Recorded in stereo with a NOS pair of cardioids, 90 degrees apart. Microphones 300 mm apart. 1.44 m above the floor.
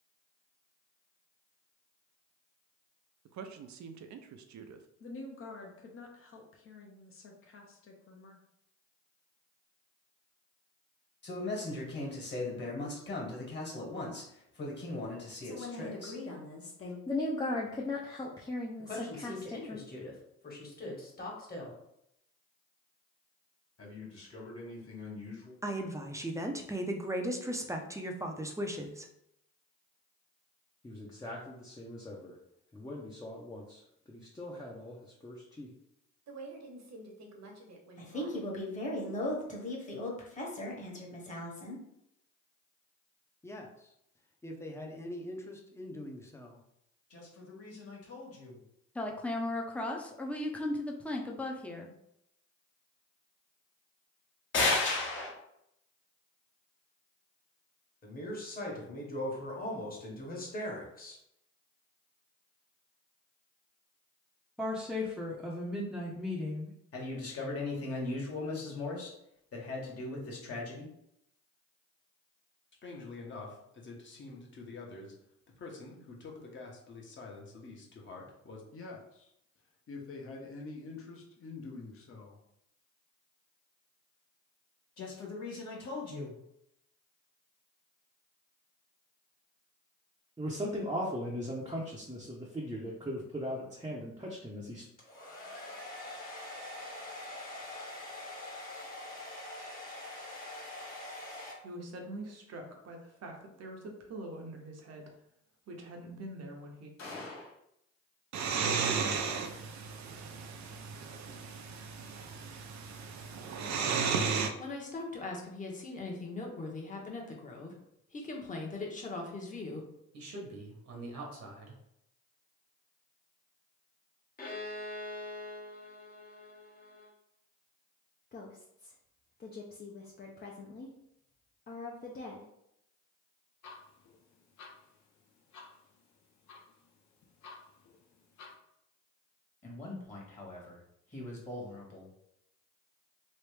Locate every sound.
3.2 s a woman speaking: 65° right, 0.6 m
5.0 s a woman speaking: 45° left, 0.9 m
11.2 s a man speaking: 35° left, 1.7 m
15.4 s a woman speaking: 50° left, 1.3 m
17.1 s a woman speaking: 15° left, 0.5 m
18.8 s a woman speaking: 30° left, 1.5 m
23.8 s a man speaking: 40° left, 1.7 m
25.6 s a woman speaking: 10° right, 0.6 m
30.8 s a man speaking: 10° left, 0.7 m
36.3 s a woman speaking: 60° right, 1.0 m
38.0 s a woman speaking: 25° left, 1.4 m
43.4 s a man speaking: 10° left, 0.7 m
47.1 s a man speaking: 55° left, 1.6 m
49.0 s a woman speaking: 5° left, 0.7 m
54.5 s a gunshot: 40° left, 1.2 m
58.0 s a man speaking: 30° left, 1.4 m
64.6 s a woman speaking: straight ahead, 0.7 m
66.9 s a man speaking: 50° left, 1.5 m
72.7 s a man speaking: 40° left, 1.2 m
78.7 s a man speaking: 45° left, 1.0 m
85.0 s a man speaking: 60° left, 1.5 m
90.4 s a man speaking: 15° right, 0.7 m
95.0 s a hair dryer: 30° left, 1.5 m
101.6 s a woman speaking: 60° right, 0.9 m
107.0 s a gunshot: 60° left, 1.6 m
108.3 s snoring: 65° right, 0.5 m
114.6 s a woman speaking: 25° left, 1.1 m
120.1 s a man speaking: 65° right, 1.1 m
124.4 s a violin: 30° left, 0.9 m
128.3 s a woman speaking: 35° left, 0.6 m
133.6 s ticking: 70° left, 0.9 m
139.6 s a man speaking: 25° left, 1.4 m